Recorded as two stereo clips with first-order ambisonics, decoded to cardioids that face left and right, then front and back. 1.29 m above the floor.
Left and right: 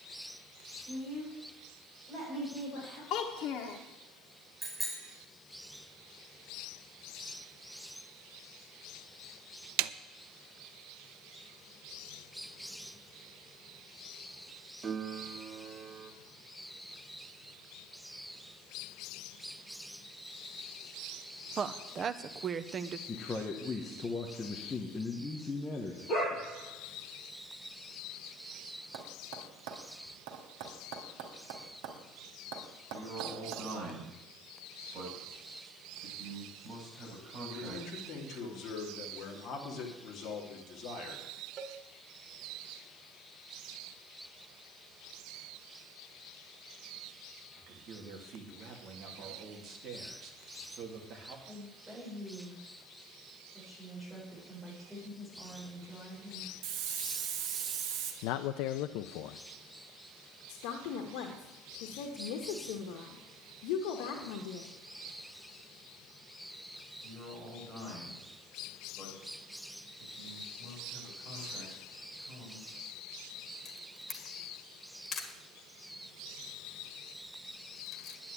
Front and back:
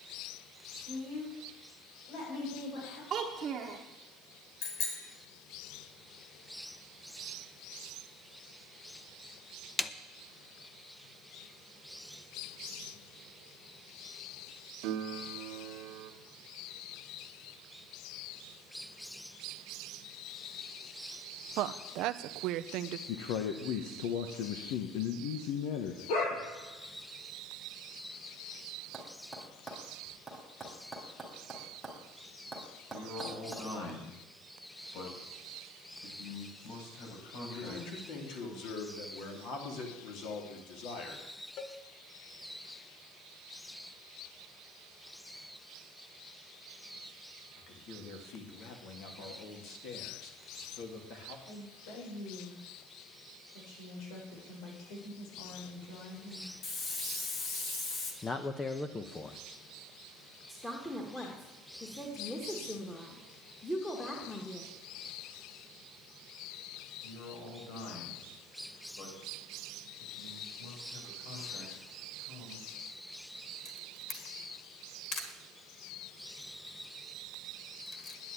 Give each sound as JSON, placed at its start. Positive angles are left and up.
{"t": 0.9, "sound": "a woman speaking", "azimuth_deg": 20, "distance_m": 6.5}
{"t": 3.1, "sound": "a child speaking", "azimuth_deg": 120, "distance_m": 1.2}
{"t": 4.6, "sound": "a bicycle bell", "azimuth_deg": 0, "distance_m": 4.0}
{"t": 9.8, "sound": "a snare drum", "azimuth_deg": -80, "distance_m": 0.5}
{"t": 14.8, "sound": "a piano", "azimuth_deg": -155, "distance_m": 1.8}
{"t": 21.6, "sound": "a woman speaking", "azimuth_deg": -155, "distance_m": 0.7}
{"t": 23.1, "sound": "a man speaking", "azimuth_deg": 15, "distance_m": 1.2}
{"t": 26.1, "sound": "a dog barking", "azimuth_deg": 20, "distance_m": 8.5}
{"t": 28.9, "sound": "tapping", "azimuth_deg": -95, "distance_m": 2.0}
{"t": 32.9, "sound": "a man speaking", "azimuth_deg": -25, "distance_m": 6.0}
{"t": 37.5, "sound": "a man speaking", "azimuth_deg": 35, "distance_m": 2.5}
{"t": 41.6, "sound": "a cowbell", "azimuth_deg": -35, "distance_m": 1.7}
{"t": 47.6, "sound": "a man speaking", "azimuth_deg": -40, "distance_m": 3.0}
{"t": 51.5, "sound": "a woman speaking", "azimuth_deg": -5, "distance_m": 6.0}
{"t": 56.6, "sound": "a hiss", "azimuth_deg": -60, "distance_m": 1.6}
{"t": 58.2, "sound": "a man speaking", "azimuth_deg": 75, "distance_m": 0.7}
{"t": 60.5, "sound": "a woman speaking", "azimuth_deg": 85, "distance_m": 1.8}
{"t": 67.0, "sound": "a man speaking", "azimuth_deg": 15, "distance_m": 7.0}
{"t": 73.7, "sound": "a camera shutter", "azimuth_deg": 40, "distance_m": 1.5}